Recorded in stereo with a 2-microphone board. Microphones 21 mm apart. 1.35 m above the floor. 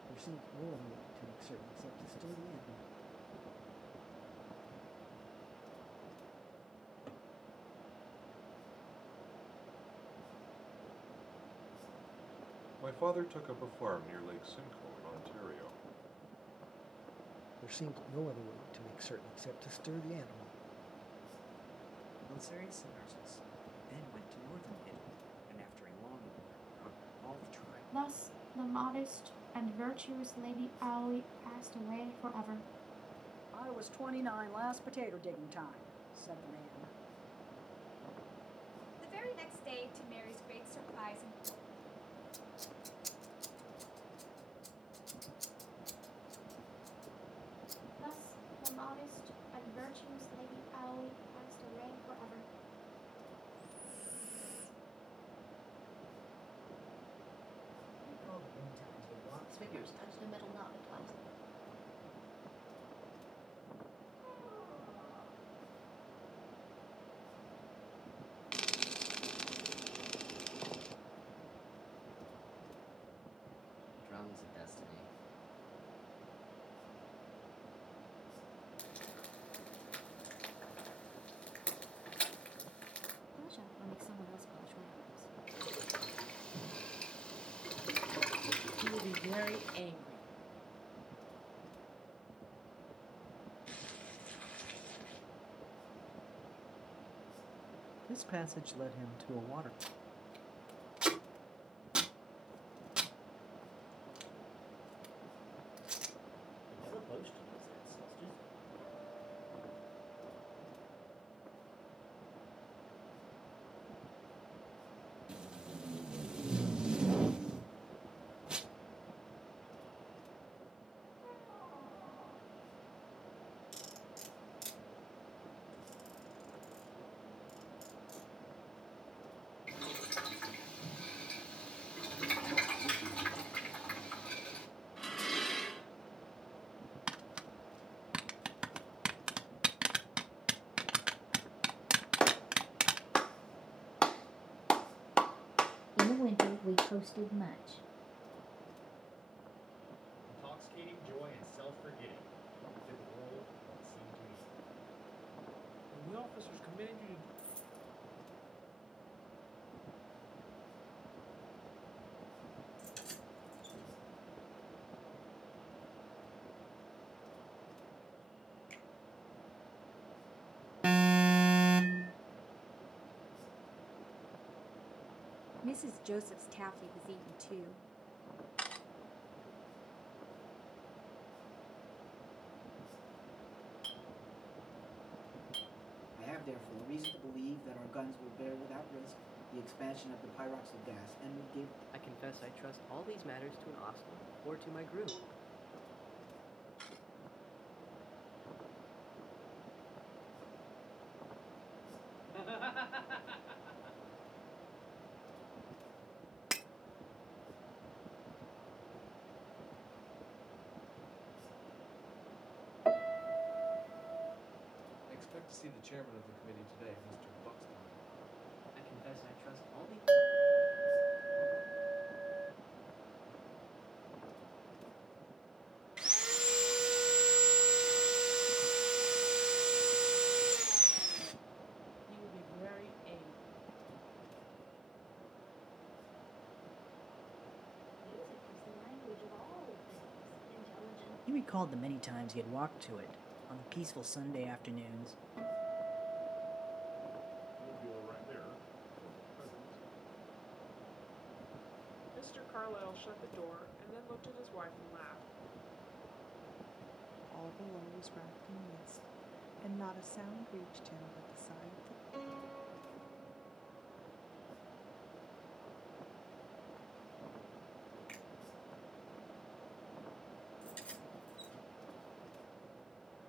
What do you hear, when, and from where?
0.1 s a man speaking: 25° right (ahead or behind), 0.7 m
6.8 s a cupboard door: 10° right (ahead or behind), 1.7 m
12.8 s a man speaking: 50° right (ahead or behind), 1.4 m
17.6 s a man speaking: 55° left (ahead or behind), 0.6 m
22.3 s a man speaking: 20° left (ahead or behind), 1.3 m
27.9 s a woman speaking: 55° right (ahead or behind), 1.3 m
33.5 s a woman speaking: 85° right, 0.8 m
39.0 s a woman speaking: 30° left (ahead or behind), 2 m
41.4 s scissors: 5° left (ahead or behind), 1.1 m
48.0 s a woman speaking: 45° left (ahead or behind), 3.5 m
53.5 s breathing: centre (ahead or behind), 1.6 m
58.0 s a man speaking: 55° left (ahead or behind), 5.5 m
59.5 s a woman speaking: 65° right (ahead or behind), 2 m
64.2 s a squeak: 50° right (ahead or behind), 1.1 m
68.5 s frying: 40° left (ahead or behind), 0.5 m
73.9 s a man speaking: 35° left (ahead or behind), 1.8 m
78.8 s frying: 60° left (ahead or behind), 4 m
83.3 s a woman speaking: 60° right (ahead or behind), 0.9 m
85.5 s boiling: 55° left (ahead or behind), 0.6 m
88.8 s a woman speaking: 5° right (ahead or behind), 1.6 m
93.7 s crumpling: 80° left, 2.5 m
98.1 s a man speaking: 65° right (ahead or behind), 0.6 m
99.8 s tape being pulled: 45° right (ahead or behind), 1.6 m
106.7 s a man speaking: 80° left, 4.5 m
108.8 s a guitar: 75° left (ahead or behind), 5 m
115.3 s tape being pulled: 45° right (ahead or behind), 0.8 m
121.2 s a squeak: 25° left (ahead or behind), 1.6 m
123.7 s cutlery clinking: 10° left (ahead or behind), 2.5 m
129.7 s boiling: 50° left (ahead or behind), 3.5 m
135.0 s dishes clattering: 10° left (ahead or behind), 1.0 m
137.1 s tapping: 50° right (ahead or behind), 0.6 m
142.2 s a clap: 40° left (ahead or behind), 0.9 m
146.0 s a woman speaking: 20° left (ahead or behind), 1.0 m
150.3 s a man speaking: 50° left (ahead or behind), 5 m
155.9 s a man speaking: 75° right (ahead or behind), 0.9 m
157.4 s keys jangling: 50° left (ahead or behind), 0.5 m
162.8 s keys jangling: 20° left (ahead or behind), 3 m
168.7 s a finger snap: 75° left (ahead or behind), 2.5 m
170.8 s an alarm: 60° right (ahead or behind), 0.9 m
175.6 s a woman speaking: 40° right (ahead or behind), 0.5 m
178.6 s a camera shutter: 70° left (ahead or behind), 0.9 m
183.8 s a clink: 40° left (ahead or behind), 1.6 m
186.2 s a man speaking: 30° left (ahead or behind), 2.5 m
191.9 s a man speaking: 85° left, 0.5 m
195.1 s a cowbell: 45° right (ahead or behind), 1.1 m
196.8 s a camera shutter: 40° left (ahead or behind), 4 m
202.3 s laughter: 50° left (ahead or behind), 2.5 m
206.5 s breaking glass: 20° right (ahead or behind), 0.6 m
212.8 s a piano: centre (ahead or behind), 0.9 m
215.1 s a man speaking: 20° left (ahead or behind), 2.5 m
218.8 s a man speaking: 45° left (ahead or behind), 3.5 m
220.1 s a bell: 60° right (ahead or behind), 0.8 m
226.0 s sawing: 40° right (ahead or behind), 0.9 m
232.1 s a woman speaking: 25° left (ahead or behind), 1.1 m
238.0 s a woman speaking: 60° left (ahead or behind), 3.5 m
241.3 s a man speaking: 40° right (ahead or behind), 0.6 m
245.4 s a guitar: 55° right (ahead or behind), 2.0 m
247.6 s a man speaking: 80° left, 3.5 m
252.2 s a woman speaking: 75° left (ahead or behind), 1.0 m
257.3 s a woman speaking: 45° left (ahead or behind), 0.5 m
262.1 s a piano: 10° right (ahead or behind), 1.1 m
268.1 s a finger snap: 35° left (ahead or behind), 3 m
270.6 s keys jangling: 70° left (ahead or behind), 4 m